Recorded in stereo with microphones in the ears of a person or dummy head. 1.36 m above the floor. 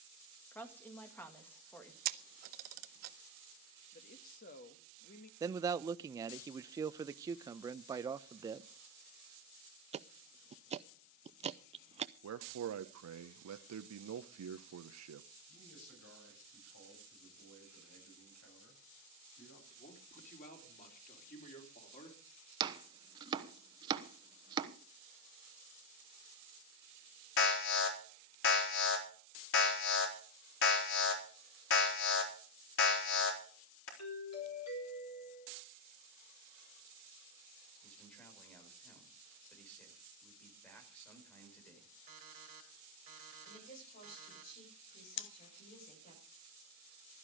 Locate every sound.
0.5 s a woman speaking: 10° left (ahead or behind), 2 m
2.0 s a camera shutter: 45° right (ahead or behind), 0.7 m
3.9 s a woman speaking: 50° left (ahead or behind), 1.4 m
5.4 s a man speaking: 20° right (ahead or behind), 0.6 m
9.9 s ticking: 25° right (ahead or behind), 0.5 m
12.2 s a man speaking: 85° right, 0.9 m
15.5 s a man speaking: 85° left, 8 m
19.7 s a man speaking: 40° left (ahead or behind), 3.5 m
22.6 s chopping: 20° right (ahead or behind), 1.0 m
27.4 s an alarm: 65° left (ahead or behind), 4 m
34.0 s a doorbell: 85° left, 5.5 m
37.8 s a man speaking: 10° left (ahead or behind), 4 m
42.1 s an alarm clock: 40° right (ahead or behind), 3 m
43.5 s a woman speaking: 45° left (ahead or behind), 5.5 m
45.2 s scissors: 60° left (ahead or behind), 0.8 m